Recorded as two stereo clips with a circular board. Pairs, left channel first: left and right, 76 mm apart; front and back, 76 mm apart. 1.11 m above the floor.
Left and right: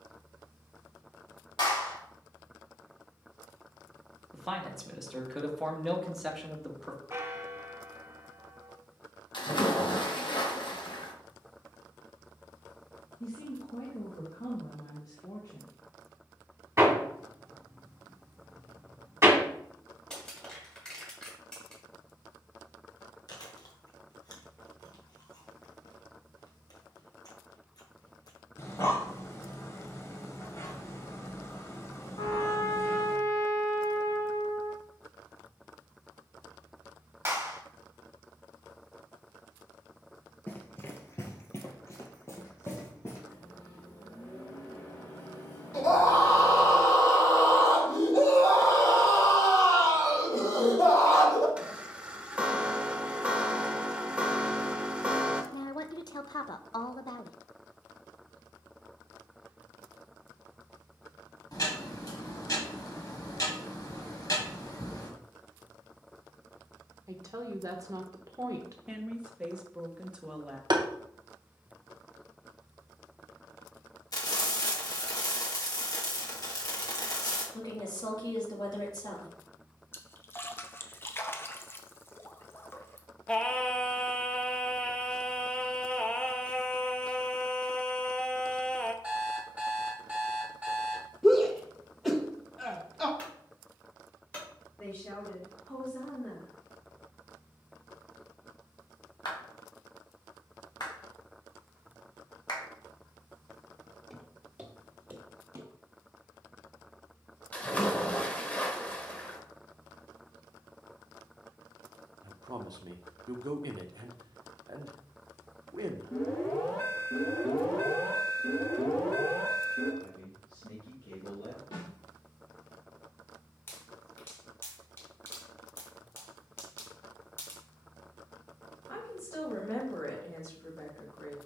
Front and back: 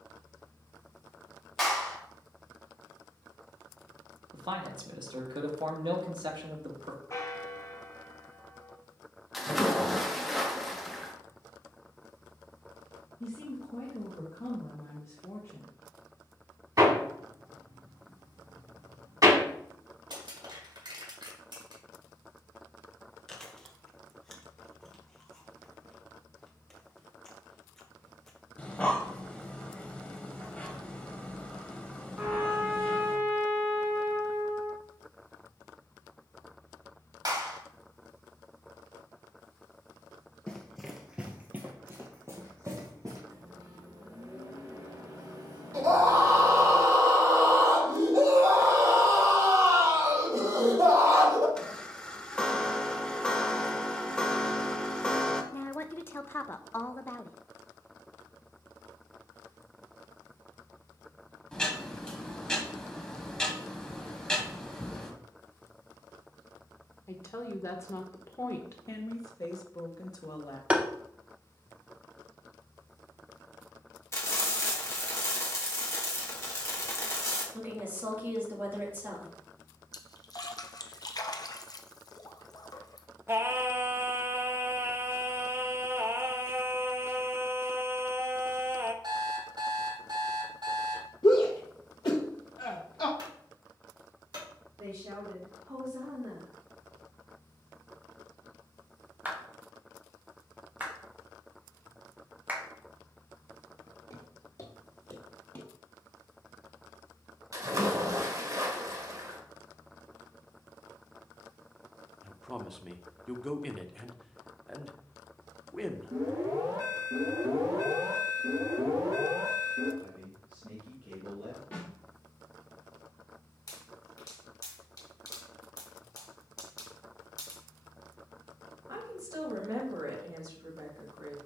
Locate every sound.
1.6 s a clap: 85° left, 3 m
4.3 s a man speaking: 175° right, 1.4 m
7.1 s a bell: 40° right, 0.7 m
9.3 s a splash: 90° left, 1.1 m
13.2 s a woman speaking: 50° left, 1.2 m
16.8 s hammering: 145° right, 1.6 m
20.1 s crushing: 170° left, 2.5 m
23.3 s chewing: 80° left, 1.2 m
28.6 s breathing: 60° left, 1.1 m
32.2 s a trumpet: 105° left, 2.5 m
37.2 s a clap: 150° right, 1.4 m
40.5 s running footsteps: 60° left, 1.2 m; by 43.2 s 140° left, 2.5 m
43.3 s a microwave: 145° left, 3.5 m
45.7 s a scream: 135° left, 1.8 m
51.6 s a chime: 50° right, 0.8 m
55.5 s a woman speaking: 60° left, 0.5 m
61.5 s ticking: 75° left, 1.4 m
67.1 s a woman speaking: 50° right, 1.0 m
68.9 s a woman speaking: 15° right, 1.0 m
70.7 s tapping: 110° right, 0.7 m
74.1 s frying: 55° left, 1.7 m
77.5 s a woman speaking: 115° left, 2 m
79.9 s a splash: 30° left, 0.5 m
83.3 s singing: 155° left, 0.6 m
89.0 s an alarm clock: 170° right, 2.5 m
91.2 s a shout: 5° right, 1.0 m
93.2 s a clunk: 160° left, 2.5 m
94.8 s a woman speaking: 150° left, 2.5 m
99.2 s a clap: 110° left, 1.5 m
104.1 s footsteps: straight ahead, 1.6 m; by 105.7 s 55° right, 1.6 m
107.5 s a splash: 155° left, 1.2 m
112.2 s a man speaking: 95° right, 0.7 m
116.1 s an alarm: 145° left, 2.5 m
120.0 s a man speaking: 115° left, 1.7 m
121.7 s a snare drum: 70° left, 2.5 m
123.7 s a pop: 35° left, 2 m
128.9 s a woman speaking: 145° left, 2 m